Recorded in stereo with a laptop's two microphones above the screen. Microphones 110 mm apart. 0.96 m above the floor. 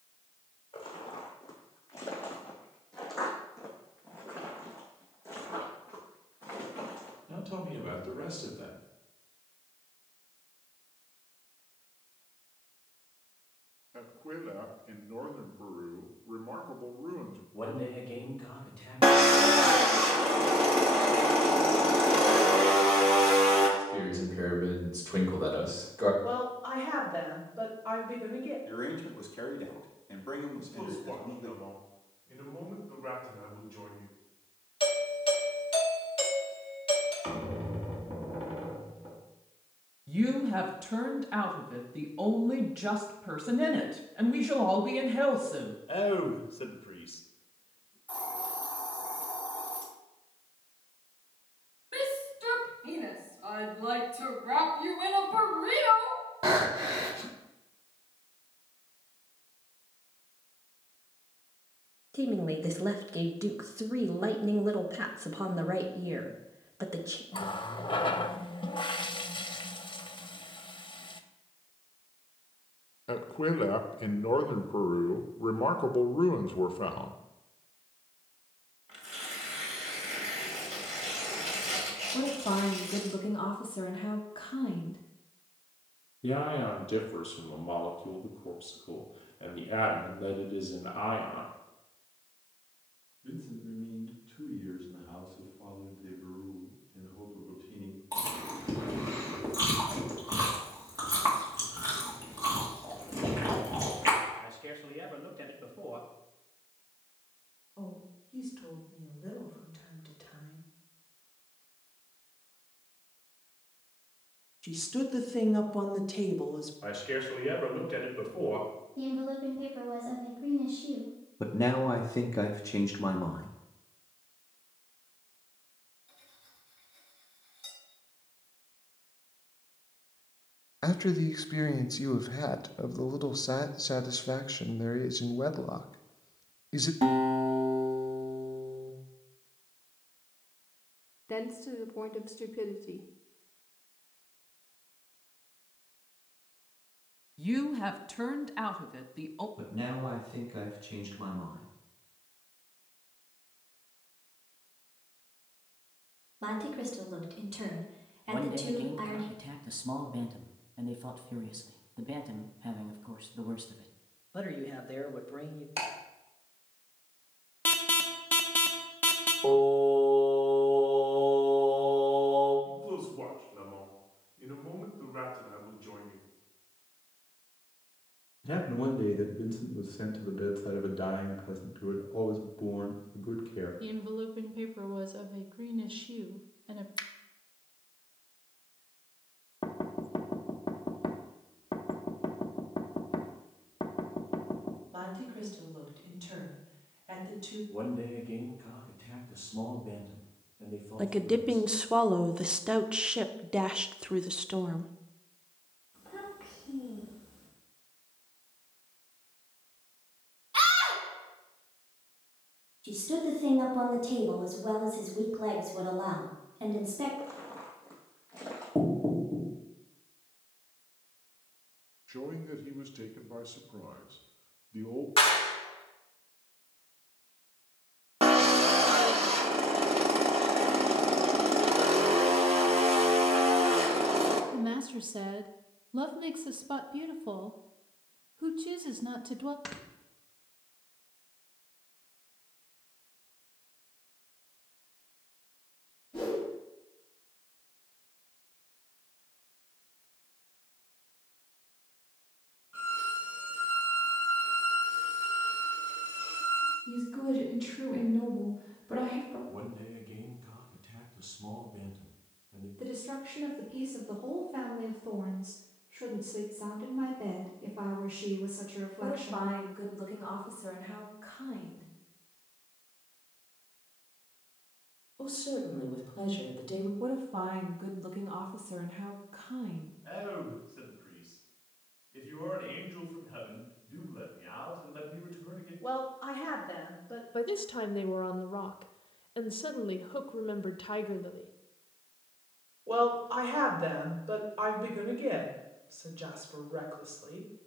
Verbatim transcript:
Now tell me about the rest of them. Aquila in northern Peru, remarkable ruins. One day a gamecock attacked. Spheres and pyramids twinkled at us. Gar well, I have them, but are we going to get? The arrangement was carried out, and Brigham was entered as legal. In a moment, the rat and I will join you. You have turned out of it the only just person in it, and we shall all be in hell soon. Oh, said the priest. Mister Penis, I'd like to wrap you in a burrito. Seemingly, this left gave Duke three lightning little pats upon the right ear, but the ch- Aquila in northern Peru, remarkable ruins were found. What a fine, good-looking officer, and how kind. The ion differs from the molecule, the corpuscle, and the atom in that it is an ion. Vincent remained two years in the house of Father de Beru in the hope of obtaining... Scarcely ever looked at it before. Oh, he's told me a little from time to time. She stood the thing up on the table as... I scarcely ever looked at it before. The enveloping paper was of a greenish hue. But now I think I've changed my mind. After the experience you have had of the little sat satisfaction there is in wedlock, is it... Dense to the point of stupidity. You have turned out of it the... But now I think I've changed my mind. Monte Cristo looked, in turn, at One the day two a gamecock iron... attacked a small bantam, and they fought furiously, the bantam having, of course, the worst of it. Butter you have there would bring you... Oh. Close watch, Lamont. In a moment, the rat and I will join you. It happened one day that Vincent was sent to the bedside of a dying peasant who had always borne good care. The enveloping paper was of a greenish hue, and a... Monte Cristo looked, in turn, at the two... One day a gamecock attacked a small bantam, and they fought... Like a dipping swallow, the stout ship dashed through the storm. Puppy. Ah! She stood the thing up on the table as well as his weak legs would allow, and inspected... Showing that he was taken by surprise. The old... The master said, "Love makes a spot beautiful. Who chooses not to dwell..." He is good and true and noble, but I have... One day a gamecock attacked a small bantam, and it... The destruction of the peace of the whole family of Thorns. Shouldn't sleep sound in my bed if I were she with such a reflection. What a fine, good-looking officer, and how kind. Oh, certainly, with pleasure. The day... What a fine, good-looking officer, and how kind. Oh, said the priest. If you are an angel from heaven, do let me out and let me return again. Well, I have them, but... By this time they were on the rock, and suddenly Hook remembered Tiger Lily. Well, I have them, but I've begun again, said Jasper recklessly.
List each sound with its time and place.
0.7 s footsteps: 50° left (ahead or behind), 2.5 m; by 7.2 s 40° right (ahead or behind), 4.5 m
7.3 s a man speaking: 70° right (ahead or behind), 3 m
13.9 s a man speaking: 70° right (ahead or behind), 1.6 m
17.5 s a man speaking: 10° left (ahead or behind), 3.5 m
19.0 s a drill: 55° right (ahead or behind), 1.7 m
23.8 s a man speaking: 35° right (ahead or behind), 2 m
26.2 s a woman speaking: 35° right (ahead or behind), 4.5 m
28.6 s a man speaking: 25° left (ahead or behind), 1.7 m
30.5 s a man speaking: 45° right (ahead or behind), 4.5 m
34.8 s a doorbell: 50° left (ahead or behind), 2 m
37.2 s a squeak: 75° right (ahead or behind), 2.5 m
40.1 s a woman speaking: 25° right (ahead or behind), 1.1 m
45.9 s a man speaking: 65° left (ahead or behind), 1.1 m
48.1 s a hiss: 15° left (ahead or behind), 1.8 m
51.9 s a shout: 70° right (ahead or behind), 2.5 m
56.4 s breathing: 60° right (ahead or behind), 2 m
62.1 s a woman speaking: 25° right (ahead or behind), 0.9 m
67.3 s a running tap: 50° left (ahead or behind), 0.6 m
73.1 s a man speaking: 55° left (ahead or behind), 0.7 m
78.9 s tearing paper: 80° right, 1.6 m
82.1 s a woman speaking: 50° left (ahead or behind), 0.7 m
86.2 s a man speaking: 75° left (ahead or behind), 2 m
93.2 s a man speaking: 60° right (ahead or behind), 4 m
98.1 s chewing: 35° right (ahead or behind), 1.7 m
104.4 s a man speaking: 30° right (ahead or behind), 1.6 m
107.8 s a woman speaking: centre (ahead or behind), 2.5 m
114.6 s a woman speaking: centre (ahead or behind), 1.0 m
116.8 s a man speaking: centre (ahead or behind), 2.5 m
119.0 s a woman speaking: 55° right (ahead or behind), 1.9 m
121.4 s a man speaking: 30° left (ahead or behind), 0.5 m
126.1 s cutlery clinking: 65° right (ahead or behind), 3.5 m
130.8 s a man speaking: 35° left (ahead or behind), 0.6 m
137.0 s a guitar: 80° right, 1.1 m
141.3 s a woman speaking: 25° left (ahead or behind), 0.6 m
147.4 s a woman speaking: 5° right (ahead or behind), 0.7 m
149.6 s a man speaking: 65° right (ahead or behind), 3.5 m
156.4 s a woman speaking: 75° right (ahead or behind), 2.5 m
158.3 s a man speaking: 40° right (ahead or behind), 1.3 m
164.3 s a man speaking: 10° left (ahead or behind), 0.8 m
165.8 s ticking: 70° right (ahead or behind), 2.5 m
167.7 s an alarm: 20° left (ahead or behind), 0.8 m
169.4 s singing: centre (ahead or behind), 1.5 m
172.7 s a man speaking: 40° right (ahead or behind), 4 m
178.4 s a man speaking: 50° left (ahead or behind), 1.6 m
183.8 s a woman speaking: 50° right (ahead or behind), 1.0 m
187.0 s a finger snap: 40° left (ahead or behind), 0.5 m
189.6 s knocking: 50° left (ahead or behind), 0.6 m
194.9 s a woman speaking: 70° right (ahead or behind), 4 m
197.7 s a man speaking: 30° right (ahead or behind), 4 m
201.0 s a woman speaking: 10° right (ahead or behind), 0.5 m
205.9 s a child speaking: 5° left (ahead or behind), 2.5 m
210.5 s a scream: 50° right (ahead or behind), 1.1 m
212.8 s a woman speaking: 60° right (ahead or behind), 2.5 m
217.2 s footsteps: 35° right (ahead or behind), 1.6 m; by 218.7 s 30° right (ahead or behind), 2.5 m
218.8 s knocking: 30° right (ahead or behind), 1.4 m
222.1 s a man speaking: 30° right (ahead or behind), 0.9 m
225.2 s a clap: 55° left (ahead or behind), 1.5 m
228.2 s a drill: 65° right (ahead or behind), 0.8 m
234.5 s a woman speaking: 50° right (ahead or behind), 0.5 m
239.7 s snoring: centre (ahead or behind), 0.7 m
246.1 s a whoosh: 10° left (ahead or behind), 4 m
252.7 s a violin: 20° right (ahead or behind), 1.6 m
256.9 s a woman speaking: centre (ahead or behind), 2.5 m
259.5 s a man speaking: 55° right (ahead or behind), 2 m
262.8 s a woman speaking: 85° right, 2 m
269.0 s a woman speaking: 25° right (ahead or behind), 3 m
275.2 s a woman speaking: 50° left (ahead or behind), 1.6 m
277.0 s a woman speaking: 80° right, 0.8 m
280.0 s a man speaking: 10° right (ahead or behind), 4.5 m
285.8 s a woman speaking: 20° left (ahead or behind), 1.6 m
287.3 s a woman speaking: 55° left (ahead or behind), 0.6 m
292.9 s a woman speaking: 75° right (ahead or behind), 3 m